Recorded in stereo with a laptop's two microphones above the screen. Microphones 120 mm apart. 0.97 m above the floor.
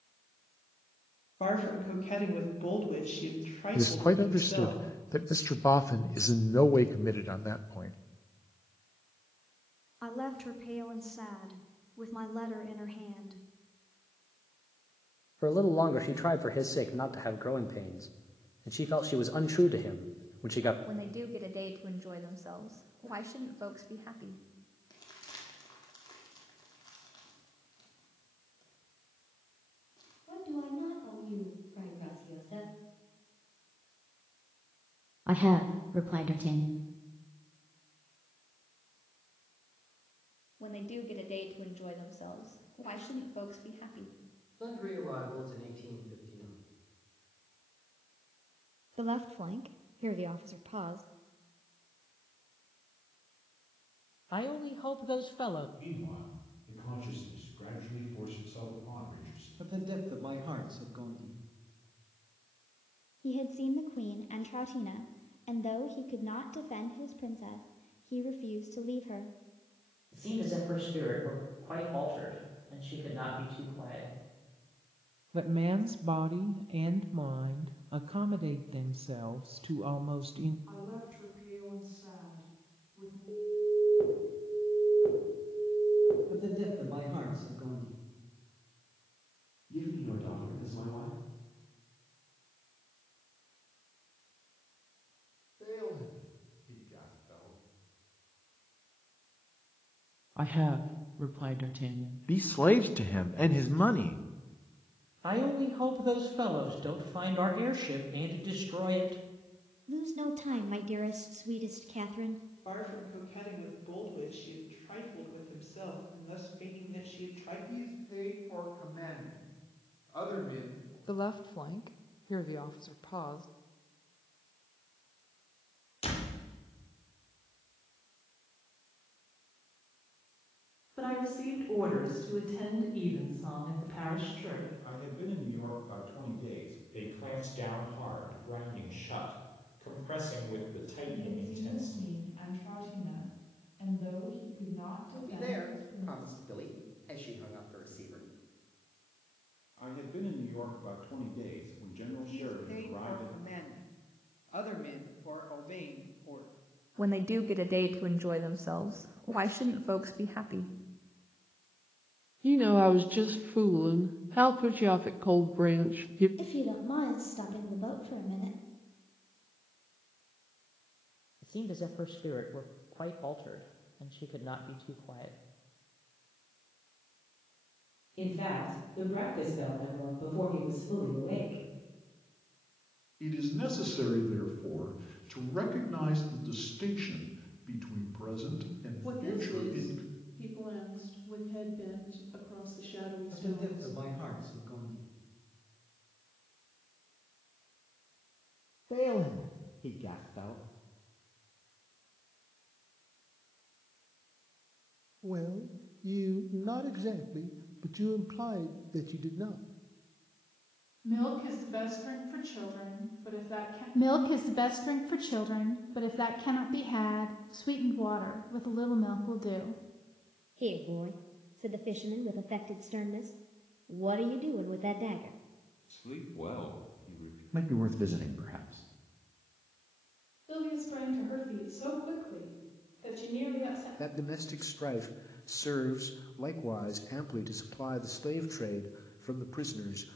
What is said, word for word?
Far from coquetting with Goldwitch, she had trifled. It is quite understood that Mister Boffin is in no way committed on that point. I left her pale and sad, with my letter in her hand. For a little longer she tried for his sake not to have growing pains, and she felt she was untrue to him when she got... When they do get a day to enjoy themselves, why shouldn't folks be happy? What do I not owe you? cried Graciosa. I have, replied D'Artagnan. When they do get a day to enjoy themselves, why shouldn't folks be happy? Sundry arrivals in eighteen fifty-nine. The left flank. Here the officer paused. I only hope those fellows... Meanwhile, the consciousness gradually forced itself upon Richardson. But the depth of my heart, said Gondy. He had seen the Queen and Troutina, and though he could not defend his princess, he refused to leave her. It seemed as if her spirit were quite altered, and she could not be too quiet. Let man's body and mind accommodate themselves to almost in... I left her pale and sad, with... But the depth of my heart, said Gondy. Give me your daughter as my wife. Fail him, he gasped out. I have, replied D'Artagnan. Be slaves to him and his money. I only hope those fellows don't find our airship and destroy it. Lose no time, my dearest, sweetest Catherine. Far from coquetting with Goldwitch, she had trifled with himself, and thus faking that she had trifled. He's paid for commanding. Other men... The left flank. Here the officer paused. But I received orders to attend evensong at the parish church. I had been in New York about twenty days. They clamped down hard, grinding shut, compressing with the tightening intensity. He had seen the Queen and Troutina, and though he could not defend... I'll be there, promised Billy, as she hung up the receiver. I had been in New York about twenty days when General Sheridan arrived at... commanding, other men for obeying order. When they do get a day to enjoy themselves, why shouldn't folks be happy? You know, I was just fooling. I'll put you off at Cold Branch. If, if you don't mind stopping the boat for a minute. It seemed as if her spirit were quite altered, and she could not be too quiet. In fact, the breakfast bell had rung before he was fully awake. It is necessary, therefore, to recognize the distinction between present and what future. What this is, he glanced with head bent across the shadowy stones. At the depth of my heart, said Gondy. Fail him, he gasped out. Well, you, not exactly, but you implied that you did not. Milk is the best drink for children, but if that can Milk is the best drink for children, but if that cannot be had, sweetened water with a little milk will do. Here, boy, said the fisherman with affected sternness. What are you doing with that dagger? Sleep well, he repeated. Might be worth visiting, perhaps. Sylvia sprang to her feet so quickly that she nearly upset. That domestic strife serves likewise amply to supply the slave trade from the prisoners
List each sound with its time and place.
1.4 s a woman speaking: 70° left (ahead or behind), 2.5 m
3.8 s a man speaking: 25° left (ahead or behind), 0.6 m
10.0 s a woman speaking: centre (ahead or behind), 1.2 m
15.4 s a man speaking: 25° left (ahead or behind), 1.0 m
20.9 s a woman speaking: 25° right (ahead or behind), 1.0 m
24.9 s crumpling: 35° left (ahead or behind), 2 m
30.3 s a woman speaking: 60° left (ahead or behind), 4.5 m
35.3 s a woman speaking: 15° right (ahead or behind), 0.7 m
40.6 s a woman speaking: 65° left (ahead or behind), 1.7 m
44.6 s a man speaking: 10° left (ahead or behind), 3.5 m
49.0 s a woman speaking: 60° right (ahead or behind), 0.5 m
54.3 s a man speaking: 40° left (ahead or behind), 0.7 m
55.8 s a man speaking: 55° left (ahead or behind), 5.5 m
59.6 s a man speaking: 40° right (ahead or behind), 1.5 m
63.2 s a woman speaking: 70° left (ahead or behind), 1.1 m
70.1 s a man speaking: 5° right (ahead or behind), 3 m
75.3 s a woman speaking: 50° right (ahead or behind), 0.5 m
80.7 s a woman speaking: 10° right (ahead or behind), 5 m
83.3 s an alarm: 10° left (ahead or behind), 4 m
86.3 s a man speaking: 35° right (ahead or behind), 1.9 m
89.7 s a man speaking: 55° left (ahead or behind), 2.5 m
95.6 s a man speaking: 30° left (ahead or behind), 5 m
100.4 s a woman speaking: 10° right (ahead or behind), 0.7 m
102.3 s a man speaking: 15° left (ahead or behind), 0.5 m
105.2 s a man speaking: 35° right (ahead or behind), 1.5 m
109.9 s a woman speaking: 70° right (ahead or behind), 1.0 m
112.7 s a woman speaking: 60° left (ahead or behind), 3.5 m
117.7 s a man speaking: 30° left (ahead or behind), 3 m
121.1 s a woman speaking: 35° left (ahead or behind), 0.6 m
126.0 s a door slam: 55° left (ahead or behind), 3 m
131.0 s a woman speaking: 10° left (ahead or behind), 3 m
134.8 s a man speaking: 50° left (ahead or behind), 5.5 m
136.9 s a man speaking: 75° left (ahead or behind), 3.5 m
141.1 s a woman speaking: 55° left (ahead or behind), 6.5 m
145.2 s a man speaking: 10° left (ahead or behind), 2.5 m
149.8 s a man speaking: 70° left (ahead or behind), 1.7 m
152.3 s a man speaking: 80° left, 1.6 m
157.0 s a woman speaking: 20° right (ahead or behind), 0.6 m
162.4 s a woman speaking: 15° right (ahead or behind), 0.5 m
166.4 s a woman speaking: 50° left (ahead or behind), 1.7 m
171.4 s a man speaking: 35° left (ahead or behind), 0.7 m
178.2 s a woman speaking: 55° left (ahead or behind), 4 m
183.2 s a man speaking: 5° left (ahead or behind), 2.5 m
189.0 s a woman speaking: 15° left (ahead or behind), 3 m
193.3 s a man speaking: 10° left (ahead or behind), 6 m
198.9 s a man speaking: 50° left (ahead or behind), 0.8 m
205.2 s a man speaking: 25° right (ahead or behind), 0.7 m
211.0 s a woman speaking: 30° left (ahead or behind), 2.5 m
213.9 s a woman speaking: 35° left (ahead or behind), 0.9 m
220.6 s a woman speaking: 70° right (ahead or behind), 0.7 m
225.9 s a man speaking: 65° left (ahead or behind), 1.6 m
227.5 s a man speaking: 20° right (ahead or behind), 0.7 m
230.5 s a woman speaking: 60° left (ahead or behind), 5.5 m
234.0 s a man speaking: 25° left (ahead or behind), 1.1 m